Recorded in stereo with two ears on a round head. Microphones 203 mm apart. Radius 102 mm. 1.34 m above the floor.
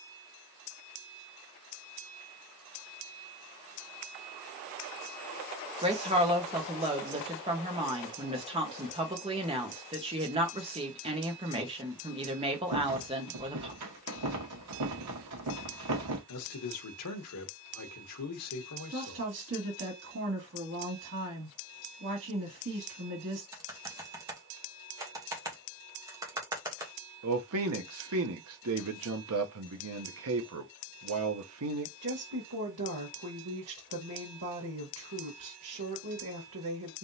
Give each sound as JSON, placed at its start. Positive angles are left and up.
{"t": 5.8, "sound": "a woman speaking", "side_deg": -25, "distance_m": 1.2}
{"t": 12.7, "sound": "a rattle", "side_deg": -80, "distance_m": 1.2}
{"t": 16.3, "sound": "a man speaking", "side_deg": 80, "distance_m": 1.0}
{"t": 18.9, "sound": "a woman speaking", "side_deg": -60, "distance_m": 2.0}
{"t": 23.5, "sound": "typing on a keyboard", "side_deg": -15, "distance_m": 1.0}
{"t": 27.2, "sound": "a man speaking", "side_deg": -70, "distance_m": 0.8}
{"t": 32.0, "sound": "a woman speaking", "side_deg": -70, "distance_m": 1.3}